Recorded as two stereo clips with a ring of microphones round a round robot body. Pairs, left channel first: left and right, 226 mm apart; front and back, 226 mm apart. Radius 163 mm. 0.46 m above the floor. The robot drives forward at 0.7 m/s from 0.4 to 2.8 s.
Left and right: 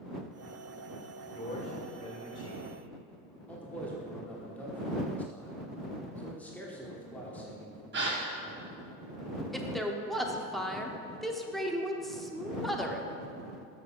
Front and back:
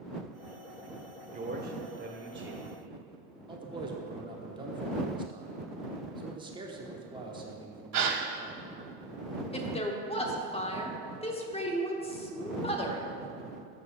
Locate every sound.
1.3 s a man speaking: 145° left, 1.4 m; by 2.7 s 160° left, 2 m
3.5 s a man speaking: 165° left, 1.0 m
7.9 s a gasp: 150° right, 0.6 m
9.5 s a woman speaking: straight ahead, 0.9 m